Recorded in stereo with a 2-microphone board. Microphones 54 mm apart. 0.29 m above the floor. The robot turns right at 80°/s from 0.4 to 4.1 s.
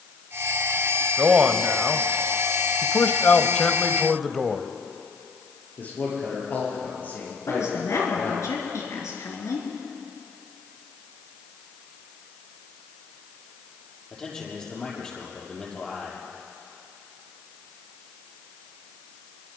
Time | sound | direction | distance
1.2 | a man speaking | 55° right | 1.2 m
5.8 | a man speaking | 35° left (ahead or behind) | 8 m
7.5 | a woman speaking | 70° left (ahead or behind) | 5 m
14.1 | a man speaking | 15° left (ahead or behind) | 7 m